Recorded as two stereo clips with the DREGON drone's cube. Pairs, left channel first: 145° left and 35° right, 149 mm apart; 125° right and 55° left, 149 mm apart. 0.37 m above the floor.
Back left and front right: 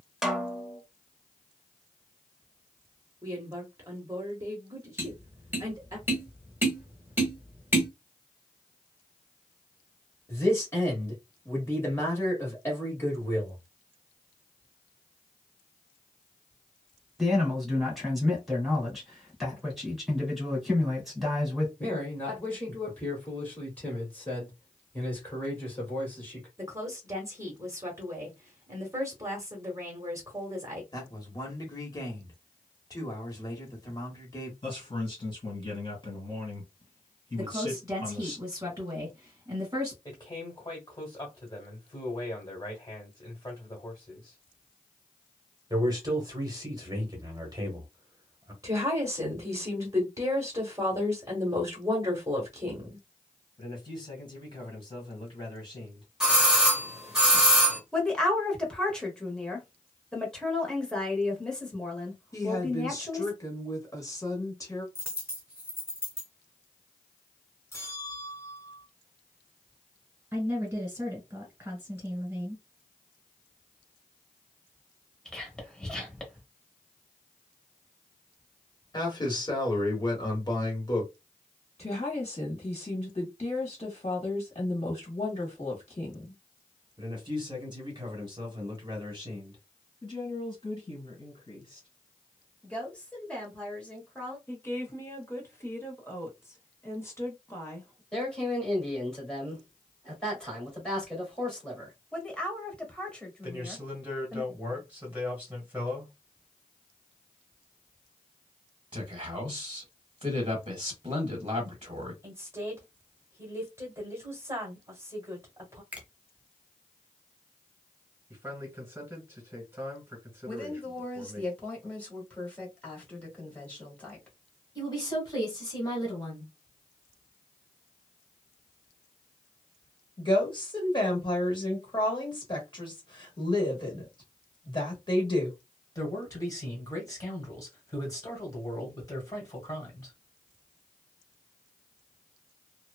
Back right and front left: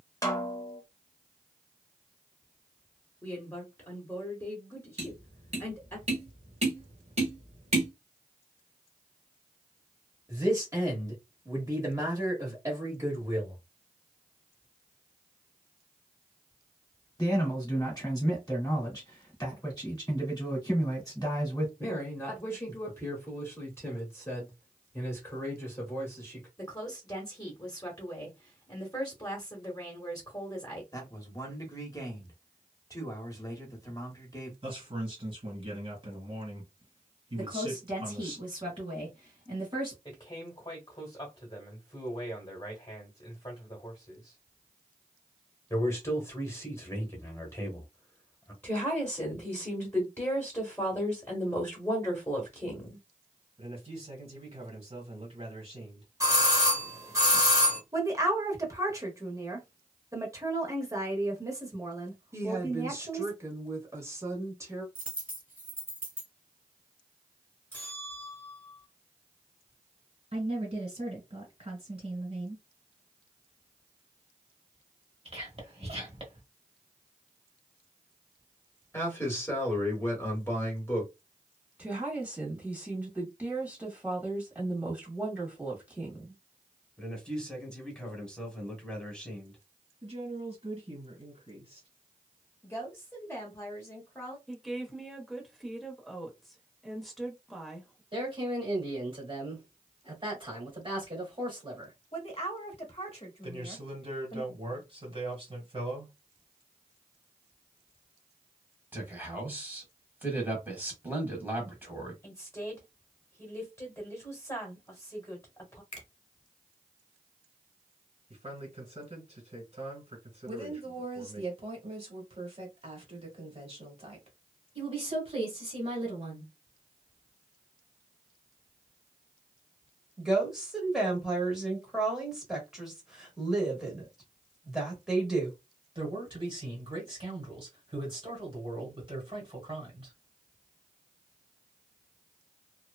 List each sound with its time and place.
0.2 s a snare drum: 115° right, 0.6 m
3.2 s a woman speaking: 70° right, 0.9 m
5.0 s tapping: 35° left, 1.0 m
10.3 s a man speaking: 95° left, 1.2 m
17.2 s a man speaking: 125° right, 1.5 m
21.8 s a man speaking: 160° right, 1.4 m
26.6 s a woman speaking: 85° right, 1.0 m
30.9 s a man speaking: 170° right, 0.9 m
34.6 s a man speaking: 100° left, 1.8 m
37.4 s a woman speaking: 15° left, 1.2 m
40.0 s a man speaking: 170° right, 1.3 m
45.7 s a man speaking: 70° right, 1.1 m
48.6 s a woman speaking: 65° right, 1.1 m
53.6 s a man speaking: 95° left, 1.6 m
56.2 s a doorbell: 45° left, 1.6 m
57.9 s a woman speaking: 70° left, 0.9 m
62.3 s a woman speaking: 105° left, 0.9 m
65.0 s a dropped coin: 35° left, 1.2 m
67.7 s a bell: straight behind, 1.5 m
70.3 s a woman speaking: 35° left, 1.8 m
75.2 s whispering: 65° left, 1.1 m
78.9 s a man speaking: 175° left, 1.1 m
81.8 s a woman speaking: 130° left, 1.2 m
87.0 s a man speaking: 45° right, 1.2 m
90.0 s a woman speaking: 100° left, 1.7 m
92.6 s a woman speaking: 155° right, 1.2 m
94.5 s a woman speaking: 150° left, 0.8 m
98.1 s a man speaking: 65° left, 1.7 m
102.1 s a woman speaking: 135° right, 1.0 m
103.4 s a man speaking: 35° left, 1.7 m
108.9 s a man speaking: 15° right, 1.0 m
112.2 s a woman speaking: 80° right, 1.4 m
115.9 s a finger snap: 115° right, 0.9 m
118.3 s a man speaking: 35° left, 1.7 m
120.5 s a woman speaking: 70° left, 1.4 m
124.8 s a woman speaking: 90° left, 1.7 m
130.2 s a woman speaking: 140° left, 1.3 m
135.9 s a man speaking: 90° left, 1.8 m